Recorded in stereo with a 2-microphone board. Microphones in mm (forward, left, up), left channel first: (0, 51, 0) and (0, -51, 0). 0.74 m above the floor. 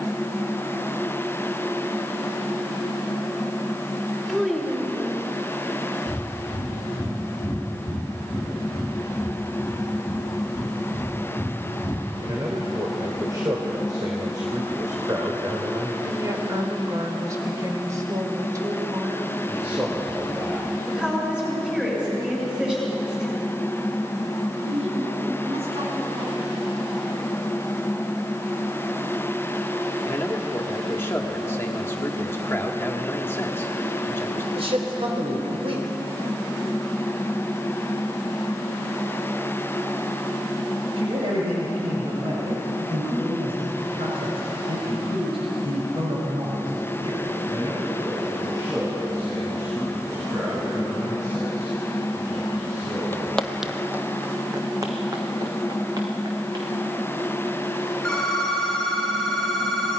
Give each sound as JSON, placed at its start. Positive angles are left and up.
{"t": 4.3, "sound": "a child speaking", "side_deg": 0, "distance_m": 2.0}
{"t": 6.1, "sound": "breathing", "side_deg": 10, "distance_m": 3.0}
{"t": 12.2, "sound": "a man speaking", "side_deg": -40, "distance_m": 2.5}
{"t": 16.0, "sound": "a woman speaking", "side_deg": -30, "distance_m": 3.0}
{"t": 19.5, "sound": "a man speaking", "side_deg": -25, "distance_m": 3.0}
{"t": 20.9, "sound": "a woman speaking", "side_deg": -10, "distance_m": 8.5}
{"t": 24.6, "sound": "a woman speaking", "side_deg": -65, "distance_m": 6.5}
{"t": 30.1, "sound": "a man speaking", "side_deg": 25, "distance_m": 1.9}
{"t": 34.5, "sound": "a man speaking", "side_deg": -65, "distance_m": 4.0}
{"t": 41.0, "sound": "a man speaking", "side_deg": -60, "distance_m": 5.0}
{"t": 47.5, "sound": "a man speaking", "side_deg": -40, "distance_m": 6.5}
{"t": 53.1, "sound": "footsteps", "side_deg": 20, "distance_m": 1.1}
{"t": 58.0, "sound": "a phone ringing", "side_deg": 5, "distance_m": 5.5}